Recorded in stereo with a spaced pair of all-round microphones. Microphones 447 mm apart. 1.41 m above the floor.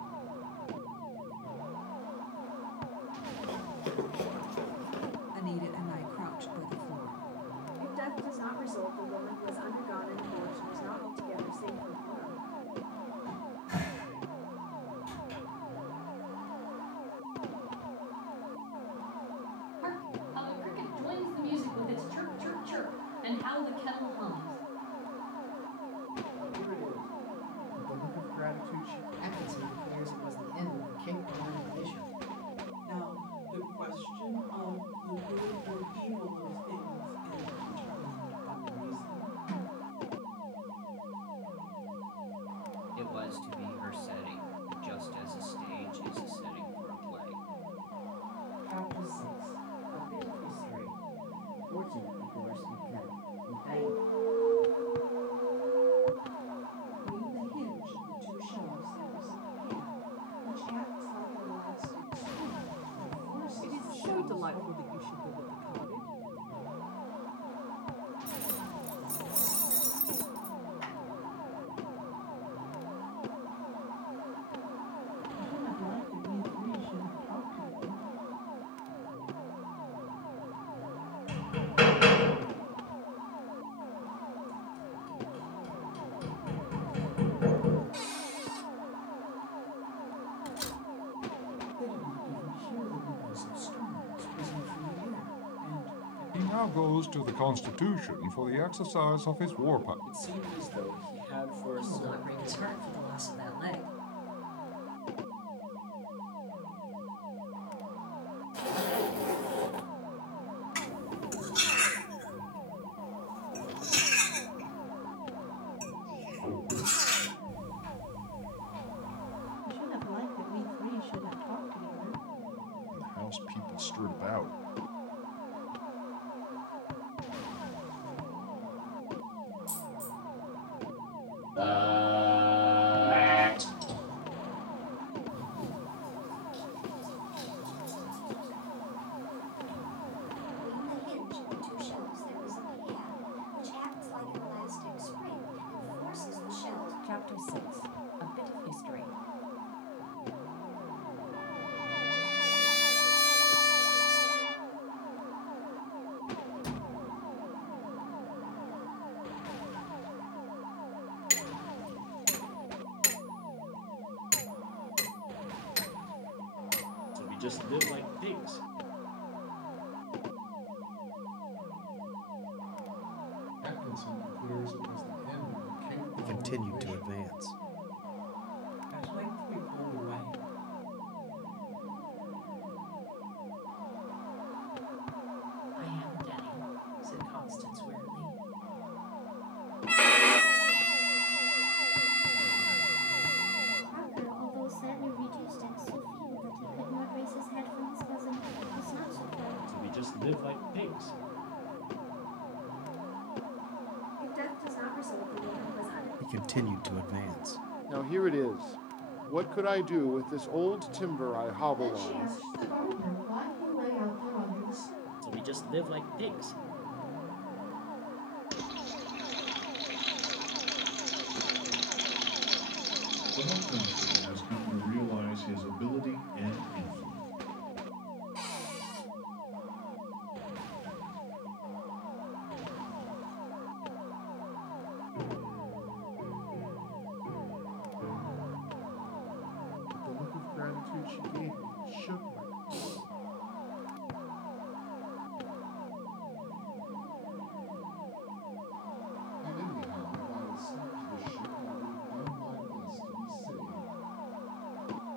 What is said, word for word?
Anita and I crouched by the floor. If death does not result, the woman who has undergone an abortion is not altogether safe from harm. Hark! How the cricket joins the music with its chirp, chirp, chirp, and how the kettle hums. Here it is. With a look of gratitude, she actively declares it was the end of the cake-born edition. Now, the question of the good or evil of things is determined by reason. It was to be her setting, just as a stage is a setting for a play. Chapter six. A bit of history. Fortune, of course, you can. In fact, beneath the hinge of the two shelves there is a pan, which acts like an elastic spring. It is so delightful that you should go with the cottage. I would have liked that we three should have talked to them. He now goes to the Constitution for the exercise of his war power. It seemed as though he had for a certain... He will not break his heart for the loss of that leg. I should have liked that we three should have talked together. The house people stirred about. Uh, Matt. Beneath the hinge of the two shelves there is a pan, which acts like an elastic spring and forces the shelves. Chapter six. A bit of history. Just live like pigs. Atkinson declares it was the end of the Cape. He continued to advance. I'd like to be pulled away. I am Denny, said Constance wearily. Parker, although sadly reduced and so feeble that he could not raise his head from his bosom, was not so far. So we just live like pigs. If death does not result, the woman was under... He continued to advance. Now here it is. What could I do with this old timber I hobble on? She asked the gardener why he lay out there under the snow. So we just live like pigs. The whole country has come to realize his ability and influence. The look of gratitude she gave me shook my And anyhow, if I had slipped to the ship, I would have done my best to be saved.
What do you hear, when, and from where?
3.5 s running footsteps: 45° left (ahead or behind), 2 m; by 5.1 s 30° left (ahead or behind), 2 m
5.3 s a woman speaking: 45° left (ahead or behind), 1.1 m
7.8 s a woman speaking: 45° left (ahead or behind), 1.2 m
13.2 s a cupboard door: 60° right (ahead or behind), 5 m
19.8 s a woman speaking: 50° right (ahead or behind), 1.8 m
26.4 s a man speaking: 35° right (ahead or behind), 5 m
27.8 s a man speaking: 80° left, 1.1 m
29.2 s a man speaking: 45° left (ahead or behind), 3 m
32.8 s a woman speaking: 40° right (ahead or behind), 7.5 m
39.5 s a snare drum: 45° right (ahead or behind), 8.5 m
43.0 s a man speaking: 40° left (ahead or behind), 2.0 m
48.6 s a woman speaking: 20° right (ahead or behind), 6 m
51.7 s a man speaking: 40° left (ahead or behind), 1.6 m
53.7 s an alarm: 40° right (ahead or behind), 4.5 m
57.0 s a woman speaking: 30° right (ahead or behind), 2.5 m
63.6 s a woman speaking: 40° right (ahead or behind), 0.6 m
68.3 s keys jangling: 35° right (ahead or behind), 0.9 m
70.8 s a clap: 25° right (ahead or behind), 2.5 m
75.3 s a woman speaking: 30° right (ahead or behind), 7.5 m
81.3 s hammering: 75° left (ahead or behind), 5 m
87.9 s a cupboard door: 85° left, 2.5 m
90.5 s a door slam: 45° left (ahead or behind), 3 m
91.8 s a woman speaking: 10° left (ahead or behind), 2.5 m
96.3 s a man speaking: 60° left (ahead or behind), 0.6 m
100.0 s a man speaking: 75° left (ahead or behind), 2.0 m
101.8 s a man speaking: 65° right (ahead or behind), 4 m
108.5 s a zipper: 80° left, 1.8 m
110.8 s cutlery clinking: 55° left (ahead or behind), 3.5 m
117.5 s ticking: 25° right (ahead or behind), 6.5 m
119.7 s a woman speaking: 65° left (ahead or behind), 2.5 m
122.9 s a man speaking: 65° left (ahead or behind), 0.7 m
129.7 s a dropped coin: 45° right (ahead or behind), 5.5 m
131.6 s a scream: 35° right (ahead or behind), 6 m
133.6 s a gunshot: 10° left (ahead or behind), 3 m
135.3 s running footsteps: 25° right (ahead or behind), 6 m; by 140.5 s 55° right (ahead or behind), 7 m
140.6 s a woman speaking: 40° right (ahead or behind), 6.5 m
147.0 s a woman speaking: 75° left (ahead or behind), 0.7 m
151.3 s a trumpet: 70° left (ahead or behind), 1.6 m
156.6 s a thud: 10° left (ahead or behind), 0.8 m
161.3 s hammering: 45° left (ahead or behind), 3 m
167.2 s a man speaking: 25° left (ahead or behind), 1.6 m
173.6 s a man speaking: 60° left (ahead or behind), 2 m
176.2 s a man speaking: centre (ahead or behind), 0.6 m
178.9 s a woman speaking: 45° right (ahead or behind), 5.5 m
185.8 s a woman speaking: centre (ahead or behind), 4 m
189.9 s a violin: 5° left (ahead or behind), 0.9 m
193.9 s a woman speaking: 40° left (ahead or behind), 2 m
199.7 s a man speaking: 65° left (ahead or behind), 0.8 m
204.2 s a woman speaking: 20° left (ahead or behind), 3 m
206.2 s a man speaking: 50° right (ahead or behind), 0.5 m
207.9 s a man speaking: centre (ahead or behind), 0.5 m
211.8 s a woman speaking: 45° right (ahead or behind), 5.5 m
215.2 s a man speaking: 30° right (ahead or behind), 0.8 m
218.5 s frying: 25° right (ahead or behind), 1.1 m
223.4 s a man speaking: 25° left (ahead or behind), 3 m
228.3 s a cupboard door: 50° right (ahead or behind), 7 m
235.1 s a piano: 80° left, 3.5 m
239.9 s a man speaking: 35° left (ahead or behind), 0.7 m
242.7 s breathing: 55° right (ahead or behind), 6 m
249.4 s a man speaking: 50° right (ahead or behind), 7 m